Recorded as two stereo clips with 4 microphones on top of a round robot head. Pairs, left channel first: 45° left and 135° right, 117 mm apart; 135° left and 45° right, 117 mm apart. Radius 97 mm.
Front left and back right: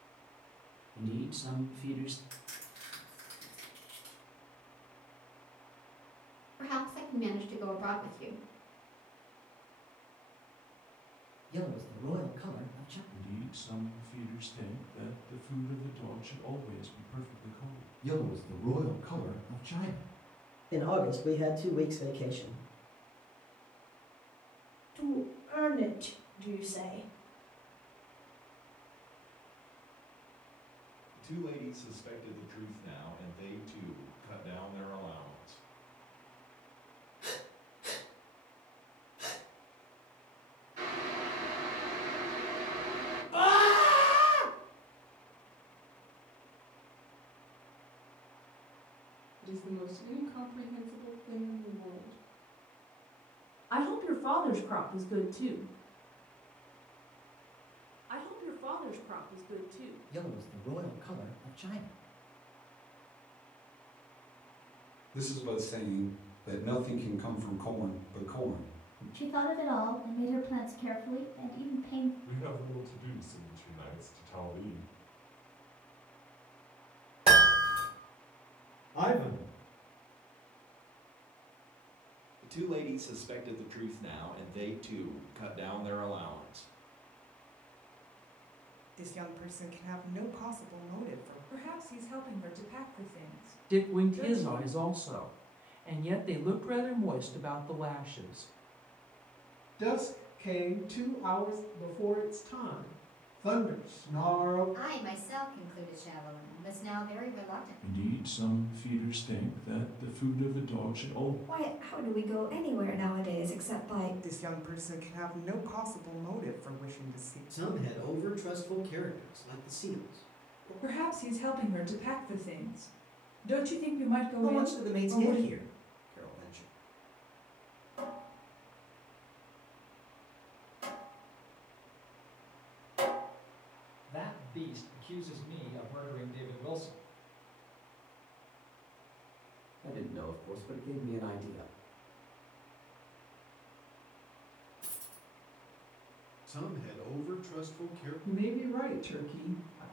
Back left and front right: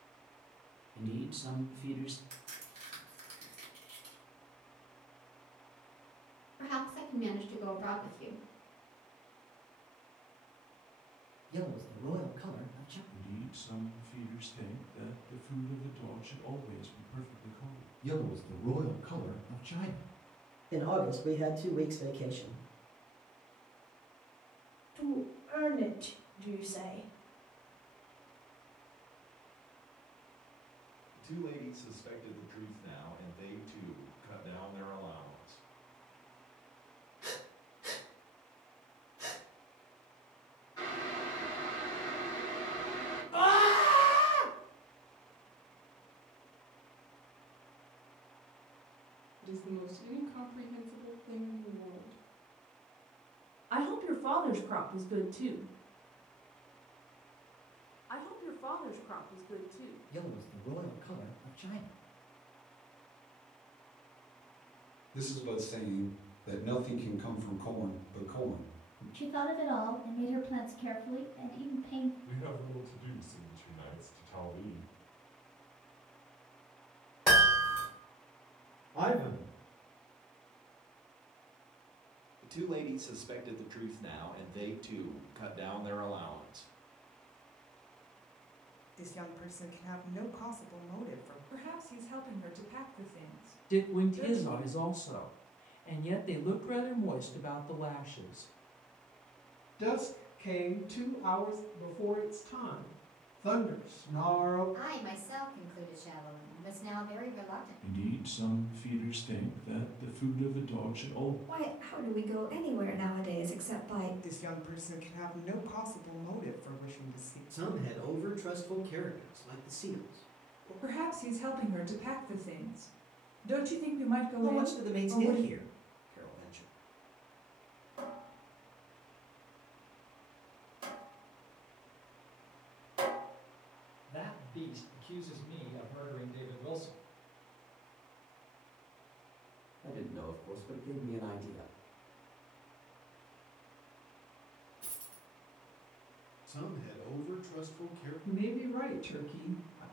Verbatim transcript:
We need some feeders. Perhaps I can manage to go abroad with you. Yellow is the royal color of China. Indeed, some feeders think that the food of the dog should always be perfectly cold. Yellow is the royal color of China. In August, we had two weeks vacation. To earn it, do you say? The two ladies suspected the truth now, and they too cut down their allowance. It is the most incomprehensible thing in the world. I hope your father's crop is good too. I hope your father's crop is good too. Yellow is the royal color of China. This is about saying that nothing can come from corn but corn. She thought of it all and made her plants carefully and even painfully. We have little to do singing two nights to Tali. Ivan. The two ladies suspected the truth now, and they too cut down their allowance. This young person can have no possible motive for perhaps he's helping her to pack the things. Dick winked his eyes also, and yet they looked rather moist about the lashes. Dusk came two hours before its time. Thunder snarled. I myself concluded shallow and was now very reluctant. Indeed, some feeders think that the food of a dog should always... Why, how do we go anywhere nowadays except by... This young person can have no possible motive for wishing to see. Some had over-trustful characters, like the seals. Well, perhaps he's helping her to pack the things. Don't you think we might go How in? much do the maids get here? Carol ventured. That beast accuses me of murdering David Wilson. I didn't know, of course, but it gave me an idea. Some had over-trustful characters. You may be right, Turkey.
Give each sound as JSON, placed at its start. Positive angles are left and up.
{"t": 0.9, "sound": "a man speaking", "azimuth_deg": -75, "distance_m": 0.8}
{"t": 2.3, "sound": "a crack", "azimuth_deg": -65, "distance_m": 1.3}
{"t": 6.6, "sound": "a woman speaking", "azimuth_deg": 100, "distance_m": 1.4}
{"t": 11.5, "sound": "a man speaking", "azimuth_deg": -95, "distance_m": 1.0}
{"t": 13.1, "sound": "a man speaking", "azimuth_deg": 100, "distance_m": 1.3}
{"t": 18.0, "sound": "a man speaking", "azimuth_deg": 110, "distance_m": 1.5}
{"t": 20.7, "sound": "a man speaking", "azimuth_deg": -10, "distance_m": 0.7}
{"t": 24.9, "sound": "a woman speaking", "azimuth_deg": 45, "distance_m": 1.2}
{"t": 31.1, "sound": "a man speaking", "azimuth_deg": 60, "distance_m": 1.1}
{"t": 37.2, "sound": "breathing", "azimuth_deg": 40, "distance_m": 1.7}
{"t": 40.8, "sound": "boiling", "azimuth_deg": -160, "distance_m": 0.9}
{"t": 43.3, "sound": "a scream", "azimuth_deg": 85, "distance_m": 0.6}
{"t": 49.4, "sound": "a woman speaking", "azimuth_deg": -80, "distance_m": 0.7}
{"t": 53.7, "sound": "a woman speaking", "azimuth_deg": -25, "distance_m": 0.8}
{"t": 58.1, "sound": "a woman speaking", "azimuth_deg": -155, "distance_m": 0.6}
{"t": 60.1, "sound": "a man speaking", "azimuth_deg": 135, "distance_m": 0.9}
{"t": 65.1, "sound": "a man speaking", "azimuth_deg": 115, "distance_m": 1.1}
{"t": 69.1, "sound": "a woman speaking", "azimuth_deg": 110, "distance_m": 1.5}
{"t": 72.2, "sound": "a man speaking", "azimuth_deg": 105, "distance_m": 1.1}
{"t": 77.3, "sound": "a chime", "azimuth_deg": -140, "distance_m": 1.4}
{"t": 78.9, "sound": "a man speaking", "azimuth_deg": 45, "distance_m": 1.1}
{"t": 82.4, "sound": "a man speaking", "azimuth_deg": -100, "distance_m": 0.7}
{"t": 89.0, "sound": "a woman speaking", "azimuth_deg": -160, "distance_m": 0.6}
{"t": 91.5, "sound": "a woman speaking", "azimuth_deg": -70, "distance_m": 1.1}
{"t": 93.7, "sound": "a woman speaking", "azimuth_deg": 145, "distance_m": 0.7}
{"t": 99.8, "sound": "a woman speaking", "azimuth_deg": 100, "distance_m": 1.4}
{"t": 104.7, "sound": "a woman speaking", "azimuth_deg": 25, "distance_m": 1.1}
{"t": 107.8, "sound": "a man speaking", "azimuth_deg": 100, "distance_m": 0.6}
{"t": 111.5, "sound": "a woman speaking", "azimuth_deg": -50, "distance_m": 0.8}
{"t": 114.2, "sound": "a woman speaking", "azimuth_deg": 150, "distance_m": 0.5}
{"t": 117.5, "sound": "a man speaking", "azimuth_deg": 25, "distance_m": 0.8}
{"t": 120.8, "sound": "a woman speaking", "azimuth_deg": 25, "distance_m": 0.5}
{"t": 124.4, "sound": "a man speaking", "azimuth_deg": -65, "distance_m": 0.6}
{"t": 128.0, "sound": "a cupboard door", "azimuth_deg": -90, "distance_m": 0.9}
{"t": 134.1, "sound": "a man speaking", "azimuth_deg": 120, "distance_m": 1.2}
{"t": 139.8, "sound": "a man speaking", "azimuth_deg": -115, "distance_m": 1.0}
{"t": 144.8, "sound": "a dropped coin", "azimuth_deg": -60, "distance_m": 1.7}
{"t": 146.5, "sound": "a man speaking", "azimuth_deg": 125, "distance_m": 0.6}
{"t": 148.2, "sound": "a woman speaking", "azimuth_deg": 105, "distance_m": 1.4}